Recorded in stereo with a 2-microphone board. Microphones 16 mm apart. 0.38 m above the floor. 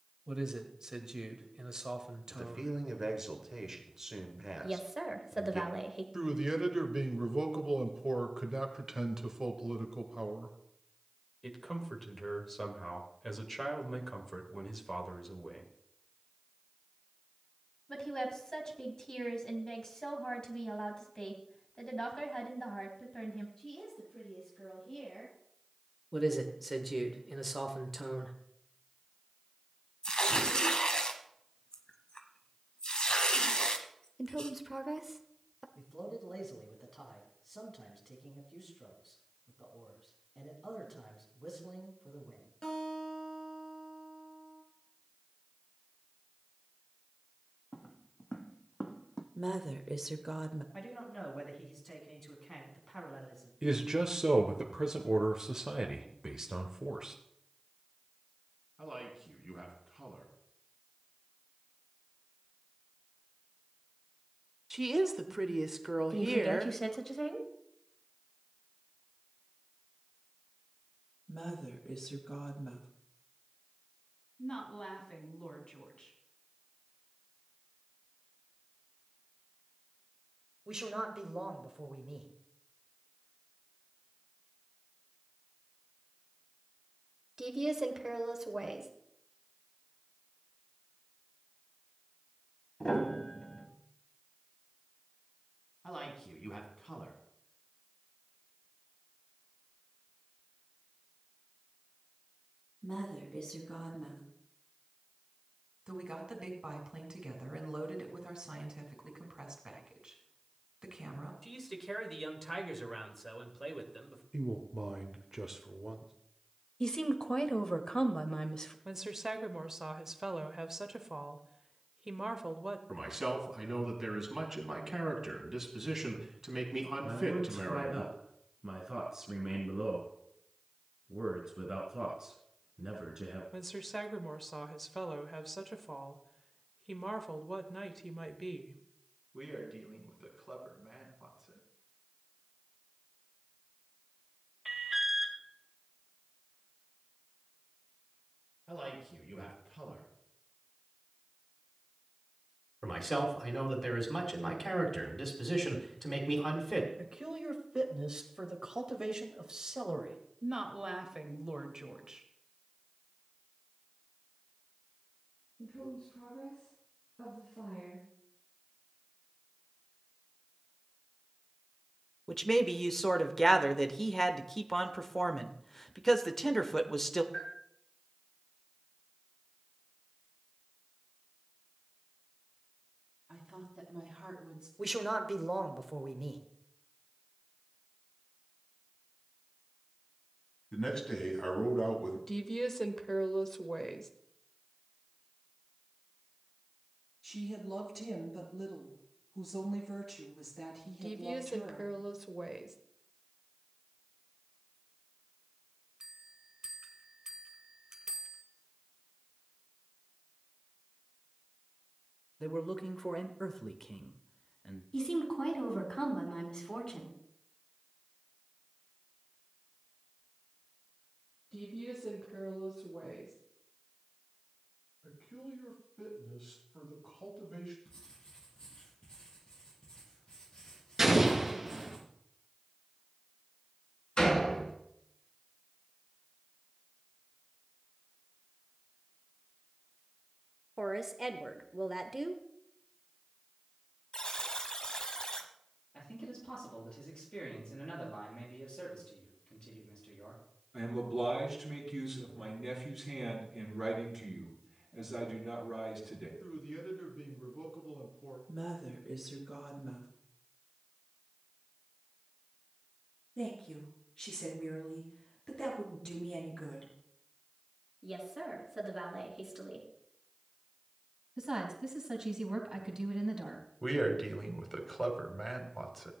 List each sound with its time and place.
0.3 s a man speaking: 45° right (ahead or behind), 1.7 m
2.3 s a man speaking: 30° right (ahead or behind), 1.6 m
4.6 s a woman speaking: 20° right (ahead or behind), 1.6 m
6.1 s a man speaking: 35° right (ahead or behind), 1.5 m
11.4 s a man speaking: 10° left (ahead or behind), 1.8 m
17.9 s a woman speaking: 35° left (ahead or behind), 3 m
23.6 s a woman speaking: 40° left (ahead or behind), 7.5 m
26.1 s a man speaking: 5° left (ahead or behind), 1.1 m
30.0 s tearing paper: 65° left (ahead or behind), 1.1 m
34.2 s a woman speaking: 15° right (ahead or behind), 0.9 m
35.8 s a man speaking: 15° left (ahead or behind), 4 m
42.6 s a guitar: 50° left (ahead or behind), 3.5 m
47.7 s footsteps: 70° left (ahead or behind), 1.5 m; by 49.2 s 40° left (ahead or behind), 1.0 m
49.4 s a woman speaking: 20° right (ahead or behind), 0.9 m
50.7 s a man speaking: 20° left (ahead or behind), 4.5 m
53.6 s a man speaking: 40° right (ahead or behind), 1.0 m
58.8 s a man speaking: 10° right (ahead or behind), 4 m
64.7 s a woman speaking: 25° right (ahead or behind), 1.0 m
66.1 s a woman speaking: 15° left (ahead or behind), 1.5 m
71.3 s a woman speaking: 35° left (ahead or behind), 1.7 m
74.4 s a woman speaking: 70° left (ahead or behind), 3 m
80.7 s a man speaking: 40° right (ahead or behind), 1.6 m
87.4 s a woman speaking: 35° right (ahead or behind), 1.5 m
92.8 s a piano: 50° left (ahead or behind), 2 m
95.8 s a man speaking: 40° left (ahead or behind), 3 m
102.8 s a woman speaking: 50° left (ahead or behind), 3 m
105.9 s a woman speaking: 55° right (ahead or behind), 2.5 m
111.4 s a man speaking: 10° left (ahead or behind), 1.8 m
114.3 s a man speaking: 25° right (ahead or behind), 1.1 m
116.8 s a woman speaking: 45° left (ahead or behind), 1.2 m
118.8 s a woman speaking: 35° right (ahead or behind), 1.0 m
122.9 s a man speaking: 20° right (ahead or behind), 3 m
127.0 s a man speaking: 30° right (ahead or behind), 4 m
133.5 s a woman speaking: 10° left (ahead or behind), 1.1 m
139.3 s a man speaking: 15° right (ahead or behind), 3.5 m
144.7 s an alarm: 25° right (ahead or behind), 1.9 m
148.7 s a man speaking: 20° left (ahead or behind), 7 m
152.8 s a man speaking: 15° left (ahead or behind), 2 m
157.0 s a man speaking: 45° right (ahead or behind), 1.7 m
160.4 s a woman speaking: 45° right (ahead or behind), 1.7 m
165.6 s a woman speaking: 75° left (ahead or behind), 5 m
172.3 s a man speaking: 20° left (ahead or behind), 0.8 m
177.3 s a bell: 75° left (ahead or behind), 4 m
183.3 s a woman speaking: 65° right (ahead or behind), 2.5 m
184.8 s a man speaking: 10° right (ahead or behind), 1.2 m
190.7 s a man speaking: 45° left (ahead or behind), 3 m
192.3 s a woman speaking: 25° left (ahead or behind), 1.1 m
197.2 s a woman speaking: 10° left (ahead or behind), 6.5 m
201.0 s a woman speaking: 20° right (ahead or behind), 1.1 m
206.0 s a bell: 40° right (ahead or behind), 1.5 m
212.4 s a man speaking: 20° left (ahead or behind), 0.9 m
214.9 s a woman speaking: 50° left (ahead or behind), 2.5 m
221.5 s a woman speaking: 15° left (ahead or behind), 4 m
225.0 s a man speaking: 30° left (ahead or behind), 2.5 m
227.8 s writing: 65° left (ahead or behind), 8.5 m
231.0 s an explosion: 15° right (ahead or behind), 4 m
234.2 s a door slam: 65° left (ahead or behind), 3 m
240.8 s a woman speaking: 15° right (ahead or behind), 0.8 m
244.1 s a buzzer: 55° left (ahead or behind), 1.2 m
245.9 s a man speaking: 80° left, 7.5 m
250.7 s a man speaking: 5° right (ahead or behind), 6.5 m
256.4 s a man speaking: 45° left (ahead or behind), 4 m
258.5 s a woman speaking: centre (ahead or behind), 6 m
263.4 s a woman speaking: 50° left (ahead or behind), 5 m
268.0 s a woman speaking: 10° right (ahead or behind), 4.5 m
271.4 s a woman speaking: 45° right (ahead or behind), 3 m
273.8 s a man speaking: 10° left (ahead or behind), 1.9 m